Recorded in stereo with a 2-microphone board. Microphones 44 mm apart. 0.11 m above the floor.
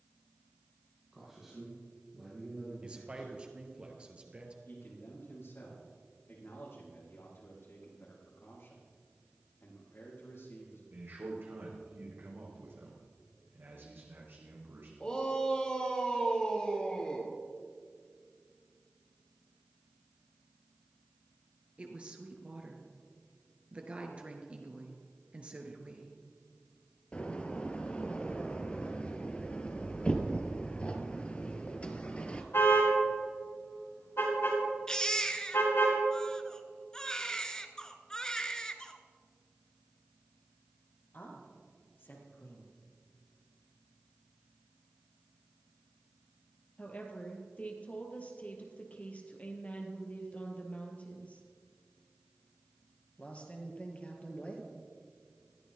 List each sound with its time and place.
1.1 s a man speaking: 10° right (ahead or behind), 5 m
2.8 s a man speaking: 25° right (ahead or behind), 2 m
4.7 s a man speaking: 70° left (ahead or behind), 5.5 m
10.9 s a man speaking: 65° right (ahead or behind), 5 m
15.0 s a shout: 20° left (ahead or behind), 3.5 m
21.8 s a woman speaking: 25° right (ahead or behind), 2 m
27.1 s a door slam: 25° left (ahead or behind), 1.2 m
32.5 s a car horn: 70° left (ahead or behind), 7 m
34.9 s a baby crying: 15° left (ahead or behind), 0.9 m
41.1 s a woman speaking: 55° left (ahead or behind), 3 m
46.8 s a woman speaking: 35° left (ahead or behind), 2 m
53.2 s a man speaking: 30° left (ahead or behind), 3 m